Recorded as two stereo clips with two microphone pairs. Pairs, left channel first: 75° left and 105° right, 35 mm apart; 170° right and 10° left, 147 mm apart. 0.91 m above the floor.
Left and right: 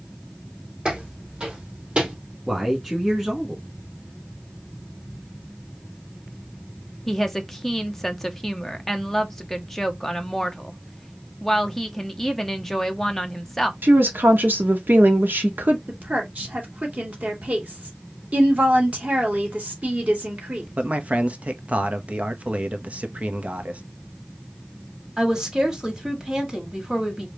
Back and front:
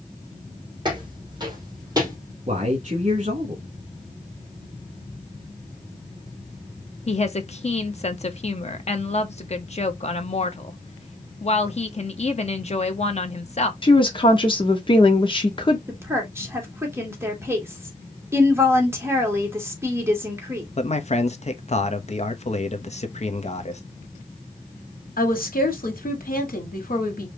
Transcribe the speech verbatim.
Why two years old? He has a keen sense of humor and loves a good joke on a mortal, while he can even enjoy one on himself. She was conscious of a feeling which she could. The perch have quickened their pace. Involuntarily the speed is increased. But my friends take thought of the artful aid of the Cyprian goddess. I was scarcely through panting before we began.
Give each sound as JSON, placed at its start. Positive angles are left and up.
{"t": 0.8, "sound": "footsteps", "azimuth_deg": -50, "distance_m": 3.0}
{"t": 2.5, "sound": "a man speaking", "azimuth_deg": -25, "distance_m": 2.0}
{"t": 7.1, "sound": "a woman speaking", "azimuth_deg": 160, "distance_m": 1.0}
{"t": 13.8, "sound": "a woman speaking", "azimuth_deg": -115, "distance_m": 1.6}
{"t": 15.9, "sound": "a woman speaking", "azimuth_deg": -60, "distance_m": 2.5}
{"t": 20.8, "sound": "a man speaking", "azimuth_deg": -140, "distance_m": 1.0}
{"t": 25.2, "sound": "a woman speaking", "azimuth_deg": -175, "distance_m": 2.0}